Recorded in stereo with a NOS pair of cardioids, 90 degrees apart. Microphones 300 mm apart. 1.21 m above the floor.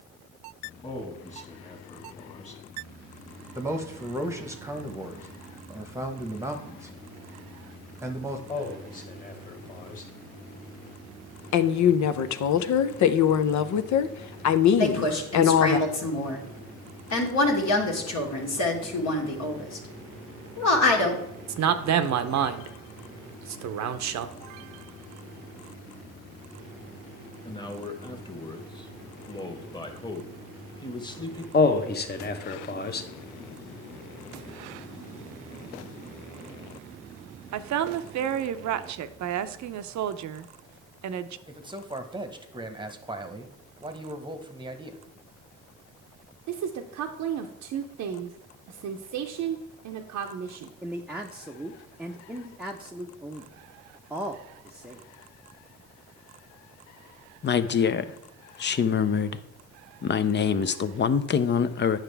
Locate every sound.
0.8 s a man speaking: 20° left, 2 m
3.5 s a man speaking: 10° right, 1.0 m
8.5 s a man speaking: 25° left, 2.0 m
11.5 s a woman speaking: 65° left, 0.7 m
14.8 s a woman speaking: 60° left, 1.8 m
21.5 s a man speaking: 60° right, 0.7 m
27.4 s a man speaking: 15° left, 1.3 m
31.5 s a man speaking: 30° left, 1.0 m
37.5 s a woman speaking: 60° right, 0.7 m
41.5 s a man speaking: 15° right, 1.0 m
46.5 s a woman speaking: 65° right, 0.7 m
50.8 s a man speaking: 5° right, 0.7 m
57.4 s a woman speaking: 35° left, 0.5 m